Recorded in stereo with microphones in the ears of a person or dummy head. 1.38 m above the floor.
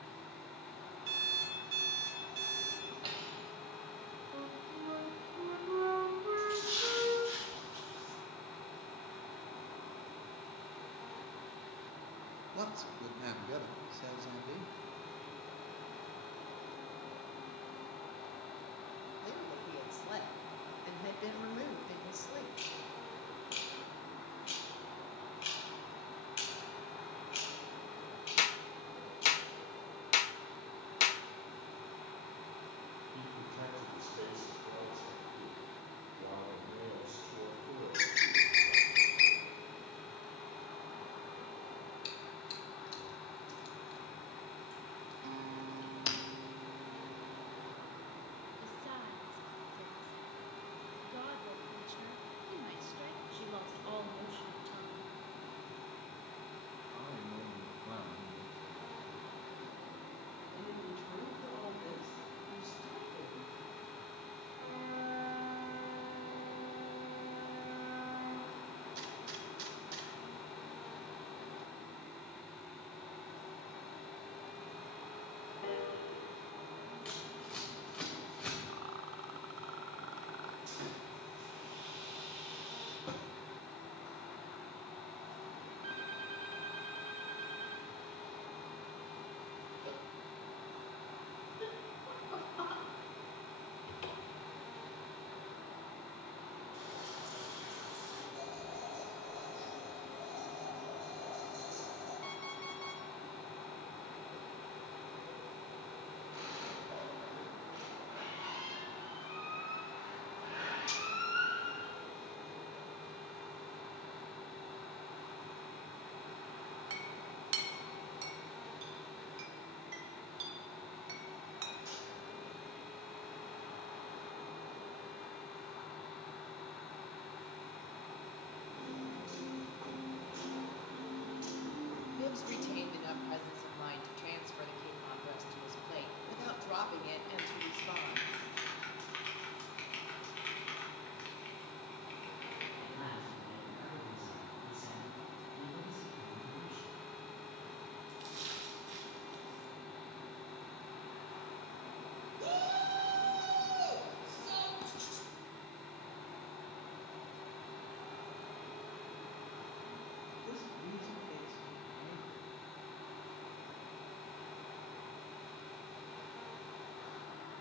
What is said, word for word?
What would man build? Says Andy. Clearly he had slept and had been removed in his sleep. He protected his face as well as he could, while the nails tore furrows through his flesh. Besides, said God will punish her. He might strike her. She lost all notion of time. I know you plan to make her happy. And in return for all this, you still favor her. Bibbs retained enough presence of mind to transfer the capon breast to his plate without dropping it and to respond. At last, we get to everything's up, he said. Even the supreme emotion. This music makes me angry.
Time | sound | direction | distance
1.1 | an alarm clock | 65° right (ahead or behind) | 2.5 m
3.0 | cutlery clinking | 35° right (ahead or behind) | 1.9 m
4.3 | a flute | 20° right (ahead or behind) | 1.5 m
6.4 | a splash | 20° right (ahead or behind) | 5.5 m
12.5 | a man speaking | 60° right (ahead or behind) | 1.1 m
19.2 | a woman speaking | 65° left (ahead or behind) | 1.3 m
22.6 | ticking | 35° left (ahead or behind) | 2.5 m
28.4 | a clap | 40° left (ahead or behind) | 0.6 m
33.1 | a man speaking | 60° right (ahead or behind) | 2.5 m
37.9 | a bird | 55° left (ahead or behind) | 0.8 m
42.0 | chewing | 25° left (ahead or behind) | 2 m
45.2 | a guitar | 60° right (ahead or behind) | 0.8 m
48.6 | a woman speaking | 50° right (ahead or behind) | 1.4 m
53.3 | a woman speaking | 30° right (ahead or behind) | 0.9 m
56.9 | a man speaking | 15° right (ahead or behind) | 1.5 m
60.5 | a woman speaking | 5° left (ahead or behind) | 7 m
64.5 | a flute | 35° right (ahead or behind) | 7 m
69.0 | a gunshot | 60° right (ahead or behind) | 1.3 m
75.6 | a piano | 50° left (ahead or behind) | 3.5 m
77.0 | scissors | 10° left (ahead or behind) | 3.5 m
78.7 | a rattle | 75° right (ahead or behind) | 0.9 m
80.7 | sawing | 60° right (ahead or behind) | 2.5 m
83.1 | a thud | centre (ahead or behind) | 6.5 m
85.8 | a phone ringing | 40° right (ahead or behind) | 1.4 m
89.8 | a cowbell | 35° right (ahead or behind) | 0.9 m
91.6 | laughter | 10° left (ahead or behind) | 4 m
93.9 | a cupboard door | 45° left (ahead or behind) | 1.7 m
96.7 | dripping | 20° right (ahead or behind) | 4.5 m
98.3 | boiling | 25° right (ahead or behind) | 8.5 m
102.2 | an alarm clock | 5° left (ahead or behind) | 1.6 m
106.3 | a squeak | 15° right (ahead or behind) | 6 m
110.9 | a camera shutter | 50° left (ahead or behind) | 8 m
116.9 | a clink | 75° right (ahead or behind) | 1.5 m
121.8 | a camera shutter | 15° right (ahead or behind) | 5 m
128.8 | a piano | 15° right (ahead or behind) | 3.5 m
132.2 | a woman speaking | 65° left (ahead or behind) | 2.0 m
137.4 | typing on a keyboard | 10° left (ahead or behind) | 3 m
142.8 | a man speaking | 5° right (ahead or behind) | 8 m
148.1 | a splash | 50° right (ahead or behind) | 1.0 m
152.4 | a shout | 65° right (ahead or behind) | 1.7 m
154.8 | writing | 20° left (ahead or behind) | 2.0 m
160.4 | a woman speaking | 60° left (ahead or behind) | 2.5 m